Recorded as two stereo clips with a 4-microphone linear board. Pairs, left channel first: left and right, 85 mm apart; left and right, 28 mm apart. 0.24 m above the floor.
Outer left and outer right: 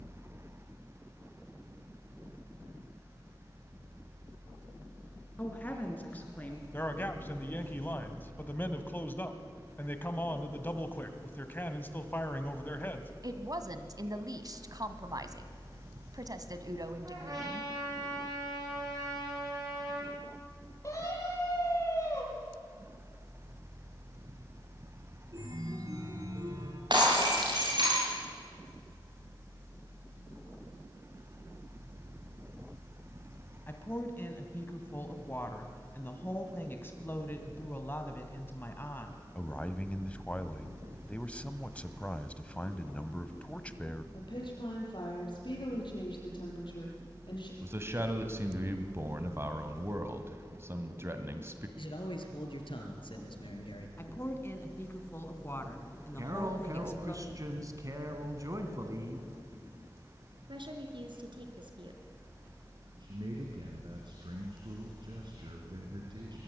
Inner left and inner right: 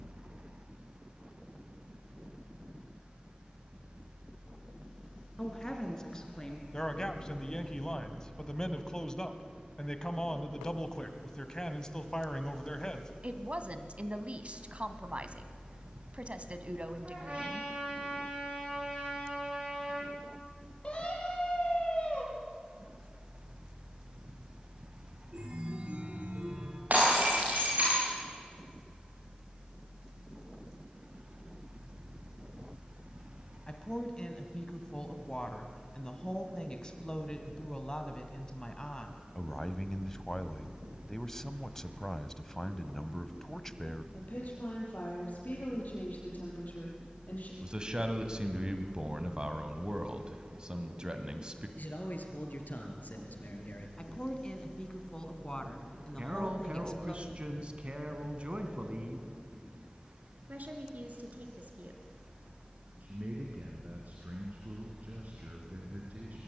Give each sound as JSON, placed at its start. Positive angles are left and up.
{"t": 5.4, "sound": "a woman speaking", "side_deg": 20, "distance_m": 3.5}
{"t": 6.7, "sound": "a man speaking", "side_deg": 25, "distance_m": 1.8}
{"t": 13.2, "sound": "a woman speaking", "side_deg": -45, "distance_m": 1.5}
{"t": 17.1, "sound": "a trumpet", "side_deg": -45, "distance_m": 7.0}
{"t": 20.8, "sound": "a scream", "side_deg": 35, "distance_m": 7.5}
{"t": 25.3, "sound": "a chime", "side_deg": -45, "distance_m": 3.0}
{"t": 26.9, "sound": "breaking glass", "side_deg": -60, "distance_m": 9.5}
{"t": 33.7, "sound": "a woman speaking", "side_deg": 25, "distance_m": 1.8}
{"t": 39.4, "sound": "a man speaking", "side_deg": 15, "distance_m": 1.2}
{"t": 44.1, "sound": "a woman speaking", "side_deg": 60, "distance_m": 6.0}
{"t": 47.6, "sound": "a man speaking", "side_deg": -30, "distance_m": 1.6}
{"t": 51.8, "sound": "a man speaking", "side_deg": 75, "distance_m": 4.0}
{"t": 54.0, "sound": "a woman speaking", "side_deg": 25, "distance_m": 2.5}
{"t": 56.2, "sound": "a man speaking", "side_deg": -40, "distance_m": 2.5}
{"t": 60.5, "sound": "a woman speaking", "side_deg": -70, "distance_m": 3.5}
{"t": 63.0, "sound": "a man speaking", "side_deg": -60, "distance_m": 3.0}